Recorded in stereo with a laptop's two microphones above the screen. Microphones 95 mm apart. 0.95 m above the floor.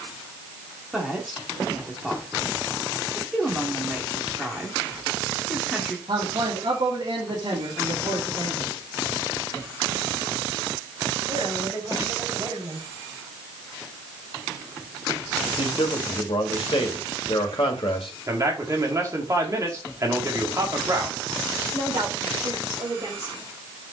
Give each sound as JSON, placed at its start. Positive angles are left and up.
{"t": 0.9, "sound": "a woman speaking", "side_deg": -5, "distance_m": 1.8}
{"t": 6.1, "sound": "a man speaking", "side_deg": -75, "distance_m": 2.5}
{"t": 11.3, "sound": "a woman speaking", "side_deg": -30, "distance_m": 5.5}
{"t": 15.6, "sound": "a man speaking", "side_deg": 70, "distance_m": 1.9}
{"t": 18.3, "sound": "a man speaking", "side_deg": -35, "distance_m": 1.8}
{"t": 21.7, "sound": "a woman speaking", "side_deg": -60, "distance_m": 4.0}